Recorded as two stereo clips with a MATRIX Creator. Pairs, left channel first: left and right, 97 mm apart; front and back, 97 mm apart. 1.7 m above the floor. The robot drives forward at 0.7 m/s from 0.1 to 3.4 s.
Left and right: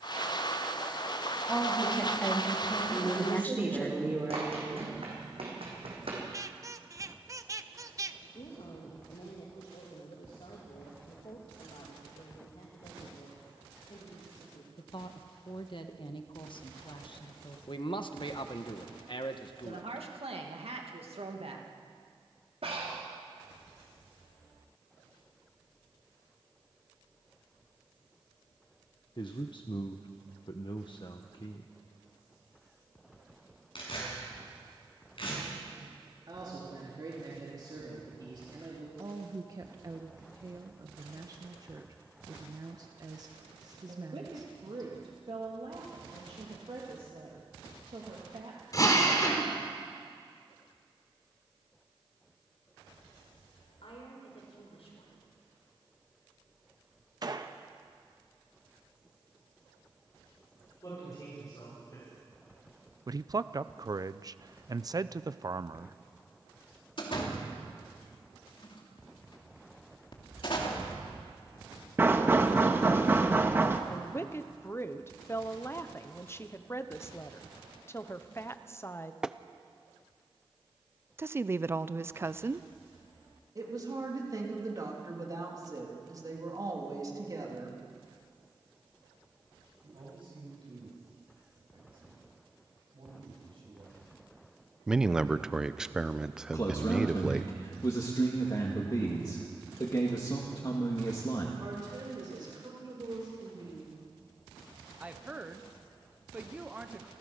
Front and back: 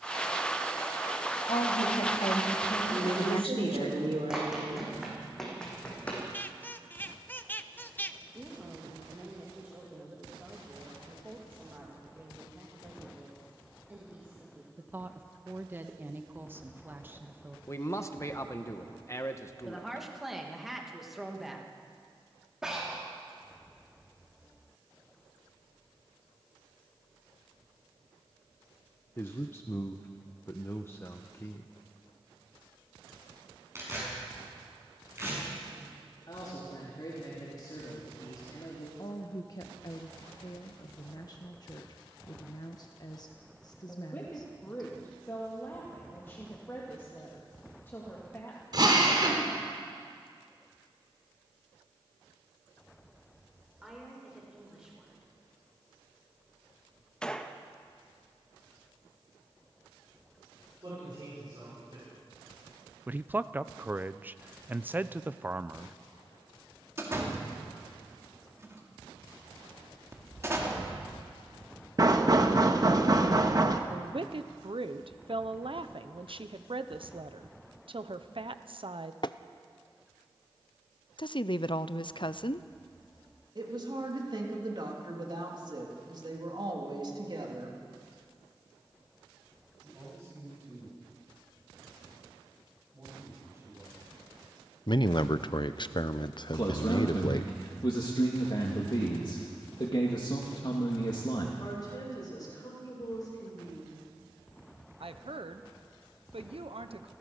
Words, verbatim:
Oh, because I was expecting you to mention it earlier already. Yeah, um, many officials in the Salvador protest a lot because they can't go to work. Police visit the thought of poor dead Annie Colson flashed in a We photo. must pay up and do it. Eric is For the good. harsh claim, a hatch was thrown back. His lips moved, but no sound came. I also plan to create magnetic survey with the keys and I will... All who kept out of the pale of the National Church were denounced as The wicked schismatics. brute fell a laughing when she had read this letter, till her fat iron is an English word. What contains itself within. But he plucked up courage and said to the farmer, The wicked brute fell a laughing when she had read this letter, till her fat side. Does he leave it all to his cousin? It was hard to think of the doctor without Zip, as they were always together. He always seemed to want to be too well. Many laboratory experiments have Close been made round of late. him was a string of amber beads that gave a soft, harmonious light. Martin is as comfortable as can be. I've heard, but you aren't a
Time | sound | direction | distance
1.5 | a woman speaking | 10° left | 4 m
2.9 | a woman speaking | 160° right | 4.5 m
4.3 | running footsteps | 95° right | 6 m
6.3 | a squeak | 60° right | 0.7 m
8.3 | a woman speaking | 115° left | 2.5 m
14.8 | a woman speaking | 115° left | 1.3 m
17.7 | a man speaking | 60° left | 1.3 m
19.6 | a woman speaking | 90° right | 2.5 m
22.6 | breathing | 95° right | 4 m
29.2 | a man speaking | 65° left | 1.0 m
33.8 | tearing paper | 120° left | 8 m
36.3 | a man speaking | 45° right | 3.5 m
39.0 | a woman speaking | 40° right | 1.2 m
43.9 | a woman speaking | 65° right | 2.5 m
48.7 | a drill | 140° left | 3 m
53.8 | a woman speaking | 100° left | 6.5 m
57.2 | a gunshot | 75° right | 1.1 m
60.8 | a man speaking | 140° left | 6.5 m
63.1 | a man speaking | 115° right | 0.5 m
67.0 | a door slam | 120° left | 2.5 m
72.0 | knocking | 150° right | 1.2 m
73.9 | a woman speaking | 155° left | 1.0 m
79.2 | tapping | 10° right | 0.5 m
81.2 | a woman speaking | 25° right | 0.6 m
83.5 | a woman speaking | 140° right | 3.5 m
89.8 | a man speaking | 120° right | 9 m
94.9 | a man speaking | 10° right | 0.7 m
96.5 | a man speaking | 40° left | 2 m
101.6 | a woman speaking | 50° right | 7.5 m
105.0 | a woman speaking | 165° right | 1.0 m